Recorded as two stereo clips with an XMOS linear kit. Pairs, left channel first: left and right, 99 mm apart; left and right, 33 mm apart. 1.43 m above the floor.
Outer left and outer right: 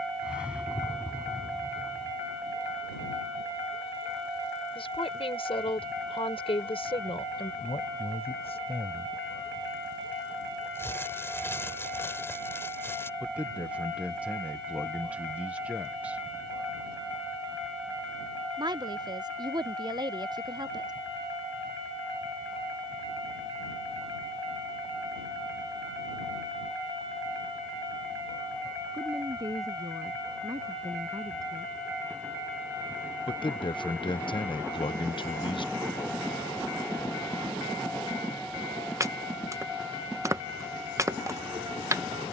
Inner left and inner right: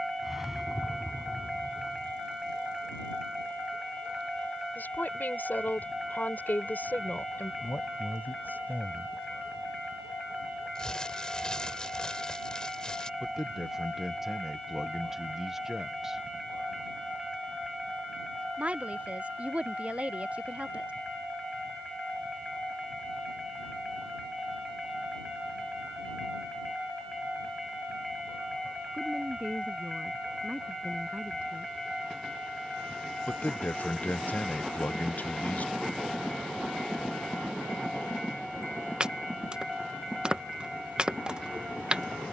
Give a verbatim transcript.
His point being settled, Hans gave the signal. And what was it standing for? Put the different antennae plug into these jacks. My belief is you wouldn't be a lady if you could help it. Good many days of yours might have been invited to it. Put the different antennae plug into these.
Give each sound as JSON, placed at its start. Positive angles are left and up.
{"t": 0.2, "sound": "a whoosh", "side_deg": -10}
{"t": 4.8, "sound": "a woman speaking", "side_deg": 70}
{"t": 7.6, "sound": "a man speaking", "side_deg": 75}
{"t": 10.8, "sound": "crumpling", "side_deg": 25}
{"t": 13.2, "sound": "a man speaking", "side_deg": -15}
{"t": 18.6, "sound": "a woman speaking", "side_deg": -45}
{"t": 28.9, "sound": "a woman speaking", "side_deg": -35}
{"t": 33.3, "sound": "a man speaking", "side_deg": 55}
{"t": 39.0, "sound": "chopping", "side_deg": -30}